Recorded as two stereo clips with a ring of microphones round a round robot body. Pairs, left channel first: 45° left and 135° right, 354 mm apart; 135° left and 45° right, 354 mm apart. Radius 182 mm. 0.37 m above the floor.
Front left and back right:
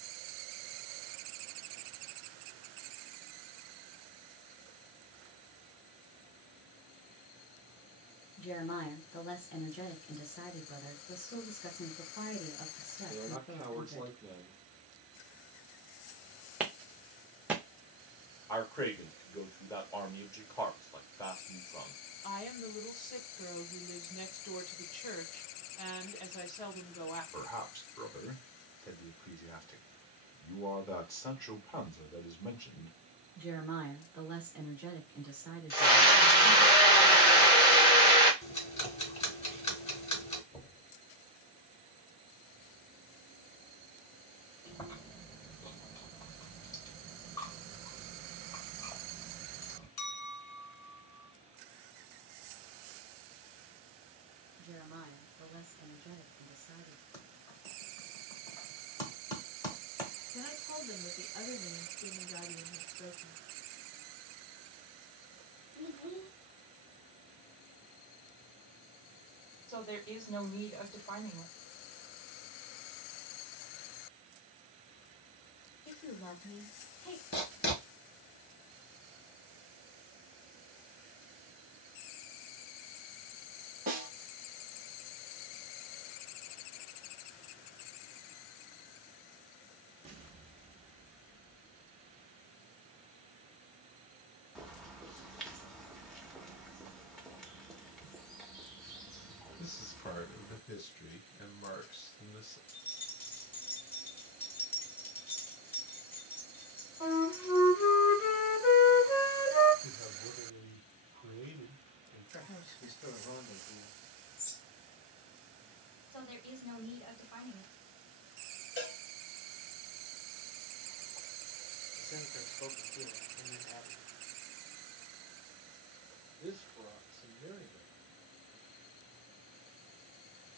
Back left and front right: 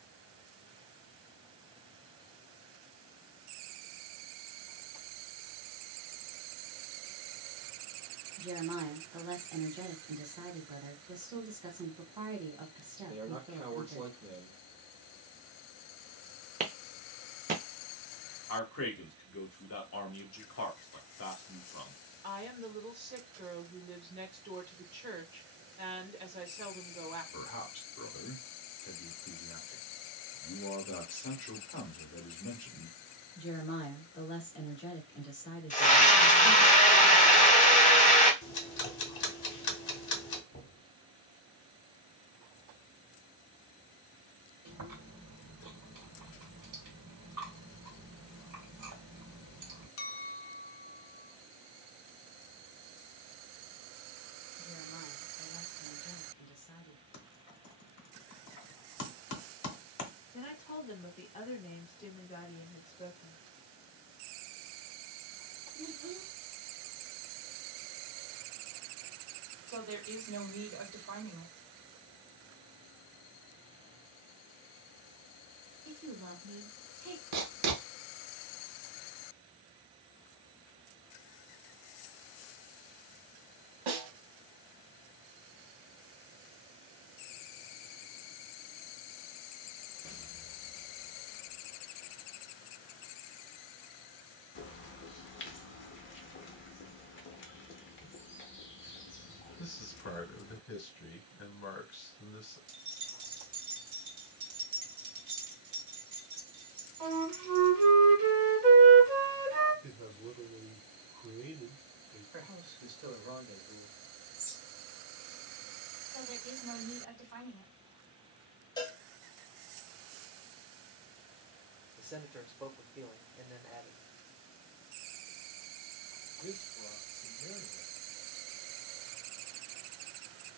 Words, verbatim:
Jeremiah, the less energetic and decided brother, was still discussing the propriety of the step. They are not cowards like men. Our Kragan can go through that army of Jakarks like fastened sun. I am the little sick girl who lives next door to the church, and as I seldom go out. Perhaps, brother, said the ecclesiastic, you are that Sancho Panza that is mentioned. Jeremiah, the less energetic and decided brother. Jeremiah, the less energetic and decided. Then I told them that the other names Dim and Guardian had spoken. Mm-hmm. So there is no need of defining it. If you love me, hey. This is part of the history and marks in this. Because literally created a house. There's still a rendezvous. So there is no need of defining it. The senator spoke before and then added. This brought some merriment.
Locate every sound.
8.4 s a woman speaking: 25° left, 1.3 m
13.1 s a man speaking: 75° right, 0.9 m
16.6 s a clap: 55° right, 0.6 m
18.5 s a man speaking: 120° left, 1.1 m
22.2 s a woman speaking: 5° right, 1.2 m
27.3 s a man speaking: 120° left, 1.0 m
33.4 s a woman speaking: 145° left, 1.6 m
35.7 s a scream: 85° left, 1.5 m
38.4 s ticking: 115° left, 1.1 m
40.5 s knocking: 120° left, 1.3 m
44.6 s chewing: 30° right, 1.9 m
50.0 s a clink: 90° left, 0.7 m
54.6 s a woman speaking: 155° right, 1.7 m
57.1 s typing on a keyboard: 125° left, 1.0 m
60.3 s a woman speaking: 75° left, 1.1 m
65.8 s a child speaking: 20° right, 1.1 m
69.7 s a woman speaking: 25° right, 1.8 m
75.8 s a woman speaking: 20° right, 1.3 m
77.3 s writing: 20° right, 1.0 m
83.9 s a snare drum: 65° right, 1.1 m
90.0 s an explosion: 165° right, 0.9 m
94.5 s a bird: 130° left, 0.7 m
99.6 s a man speaking: 100° left, 1.3 m
102.7 s keys jangling: 40° right, 1.4 m
107.0 s a flute: 10° right, 1.4 m
109.8 s a man speaking: 65° right, 1.8 m
112.3 s a man speaking: 10° right, 1.2 m
114.4 s a bird: 5° right, 1.5 m
116.1 s a woman speaking: 25° right, 1.9 m
118.8 s a cowbell: 65° left, 0.6 m
122.0 s a man speaking: 40° left, 1.0 m
126.4 s a man speaking: 170° left, 1.2 m